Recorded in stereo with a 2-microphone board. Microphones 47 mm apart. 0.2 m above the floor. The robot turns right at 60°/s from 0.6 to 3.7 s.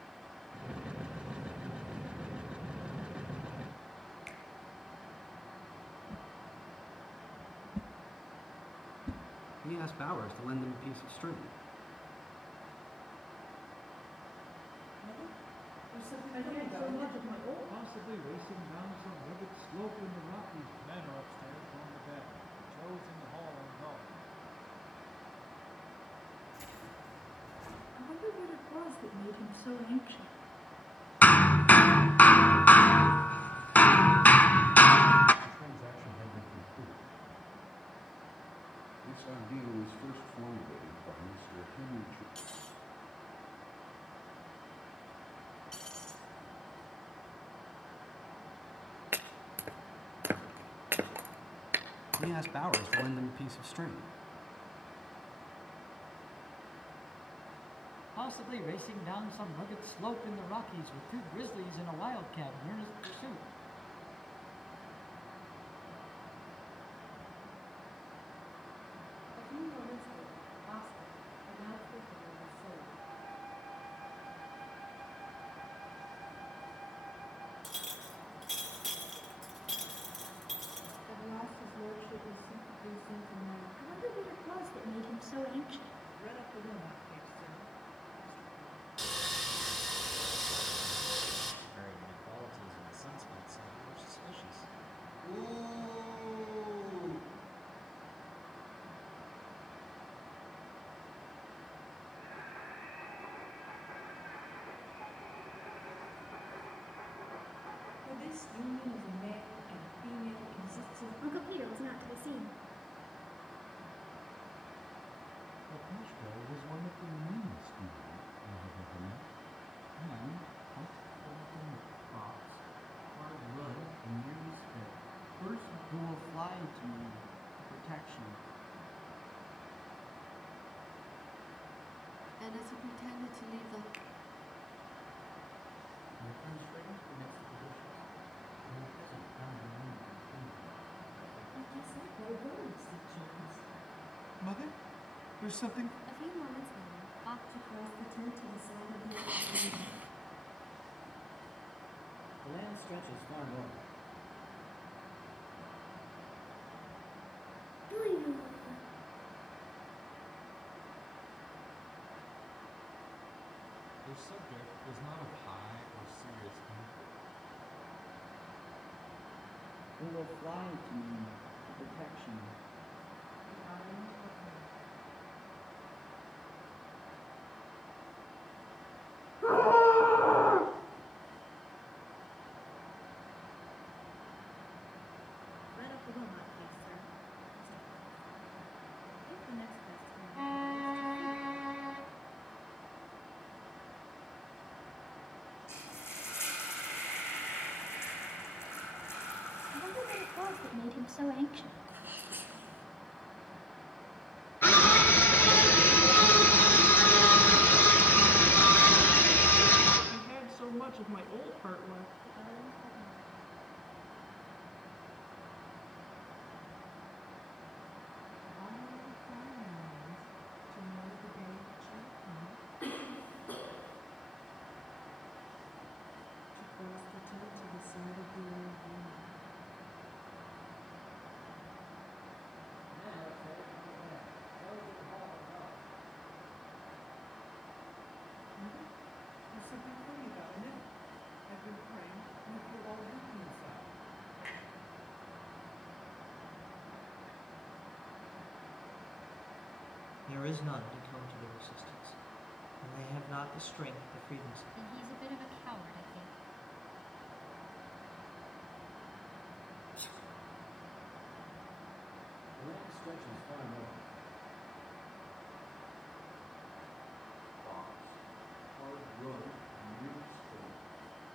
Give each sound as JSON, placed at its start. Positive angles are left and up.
{"t": 4.3, "sound": "a finger snap", "side_deg": 0, "distance_m": 1.8}
{"t": 6.1, "sound": "a whoosh", "side_deg": -10, "distance_m": 1.1}
{"t": 9.6, "sound": "a man speaking", "side_deg": 30, "distance_m": 1.8}
{"t": 15.0, "sound": "a man speaking", "side_deg": 35, "distance_m": 8.0}
{"t": 16.3, "sound": "a woman speaking", "side_deg": -45, "distance_m": 4.5}
{"t": 17.7, "sound": "a man speaking", "side_deg": -35, "distance_m": 1.7}
{"t": 20.8, "sound": "a man speaking", "side_deg": -20, "distance_m": 1.0}
{"t": 26.5, "sound": "keys jangling", "side_deg": 0, "distance_m": 9.0}
{"t": 27.9, "sound": "a woman speaking", "side_deg": 55, "distance_m": 3.0}
{"t": 31.2, "sound": "hammering", "side_deg": 45, "distance_m": 0.7}
{"t": 35.4, "sound": "a man speaking", "side_deg": 0, "distance_m": 7.0}
{"t": 39.0, "sound": "a man speaking", "side_deg": 45, "distance_m": 3.5}
{"t": 42.4, "sound": "cutlery clinking", "side_deg": 15, "distance_m": 1.1}
{"t": 49.1, "sound": "chopping", "side_deg": -65, "distance_m": 0.7}
{"t": 52.2, "sound": "a man speaking", "side_deg": -5, "distance_m": 1.0}
{"t": 58.2, "sound": "a man speaking", "side_deg": 35, "distance_m": 1.4}
{"t": 63.0, "sound": "a thud", "side_deg": 35, "distance_m": 5.0}
{"t": 69.4, "sound": "a woman speaking", "side_deg": 0, "distance_m": 8.5}
{"t": 73.0, "sound": "a flute", "side_deg": 5, "distance_m": 8.0}
{"t": 77.6, "sound": "a clink", "side_deg": 0, "distance_m": 2.5}
{"t": 81.1, "sound": "a woman speaking", "side_deg": 50, "distance_m": 4.0}
{"t": 83.8, "sound": "a woman speaking", "side_deg": -15, "distance_m": 3.5}
{"t": 86.1, "sound": "a woman speaking", "side_deg": 35, "distance_m": 3.5}
{"t": 89.0, "sound": "sawing", "side_deg": 5, "distance_m": 4.0}
{"t": 91.6, "sound": "a man speaking", "side_deg": -5, "distance_m": 3.5}
{"t": 95.2, "sound": "a shout", "side_deg": 10, "distance_m": 8.0}
{"t": 102.1, "sound": "singing", "side_deg": 65, "distance_m": 6.0}
{"t": 108.0, "sound": "a woman speaking", "side_deg": 20, "distance_m": 6.0}
{"t": 111.2, "sound": "a woman speaking", "side_deg": -55, "distance_m": 2.5}
{"t": 115.7, "sound": "a man speaking", "side_deg": -25, "distance_m": 1.2}
{"t": 121.9, "sound": "a man speaking", "side_deg": -50, "distance_m": 2.5}
{"t": 125.9, "sound": "a man speaking", "side_deg": 20, "distance_m": 1.6}
{"t": 132.4, "sound": "a woman speaking", "side_deg": -10, "distance_m": 1.8}
{"t": 133.9, "sound": "a finger snap", "side_deg": -25, "distance_m": 0.8}
{"t": 136.2, "sound": "a man speaking", "side_deg": 40, "distance_m": 4.0}
{"t": 141.5, "sound": "a woman speaking", "side_deg": -5, "distance_m": 4.0}
{"t": 144.4, "sound": "a man speaking", "side_deg": 25, "distance_m": 1.1}
{"t": 146.1, "sound": "a woman speaking", "side_deg": 0, "distance_m": 1.4}
{"t": 147.5, "sound": "a woman speaking", "side_deg": 70, "distance_m": 5.0}
{"t": 149.1, "sound": "a sneeze", "side_deg": -40, "distance_m": 1.9}
{"t": 152.4, "sound": "a man speaking", "side_deg": 70, "distance_m": 3.5}
{"t": 157.9, "sound": "a child speaking", "side_deg": 50, "distance_m": 2.5}
{"t": 164.1, "sound": "a man speaking", "side_deg": -15, "distance_m": 1.8}
{"t": 170.0, "sound": "a man speaking", "side_deg": 15, "distance_m": 3.5}
{"t": 173.5, "sound": "a woman speaking", "side_deg": 60, "distance_m": 6.0}
{"t": 179.4, "sound": "a scream", "side_deg": 55, "distance_m": 2.5}
{"t": 185.6, "sound": "a woman speaking", "side_deg": 60, "distance_m": 3.5}
{"t": 190.3, "sound": "a violin", "side_deg": -20, "distance_m": 1.8}
{"t": 195.7, "sound": "frying", "side_deg": 80, "distance_m": 8.0}
{"t": 199.7, "sound": "a woman speaking", "side_deg": -20, "distance_m": 1.0}
{"t": 201.9, "sound": "a sneeze", "side_deg": -55, "distance_m": 2.5}
{"t": 204.6, "sound": "a scream", "side_deg": 60, "distance_m": 4.0}
{"t": 210.1, "sound": "a woman speaking", "side_deg": -15, "distance_m": 2.5}
{"t": 212.2, "sound": "a woman speaking", "side_deg": -25, "distance_m": 7.0}
{"t": 218.6, "sound": "a woman speaking", "side_deg": 5, "distance_m": 2.0}
{"t": 222.8, "sound": "a cough", "side_deg": 45, "distance_m": 2.0}
{"t": 226.6, "sound": "a woman speaking", "side_deg": 55, "distance_m": 3.0}
{"t": 232.9, "sound": "a man speaking", "side_deg": 20, "distance_m": 5.5}
{"t": 238.6, "sound": "a man speaking", "side_deg": 50, "distance_m": 4.0}
{"t": 244.4, "sound": "a clunk", "side_deg": -10, "distance_m": 7.0}
{"t": 250.3, "sound": "a man speaking", "side_deg": 35, "distance_m": 2.0}
{"t": 254.8, "sound": "a woman speaking", "side_deg": -30, "distance_m": 1.1}
{"t": 260.0, "sound": "a sneeze", "side_deg": 35, "distance_m": 2.0}
{"t": 262.6, "sound": "a man speaking", "side_deg": 0, "distance_m": 8.5}
{"t": 267.4, "sound": "a man speaking", "side_deg": 65, "distance_m": 7.5}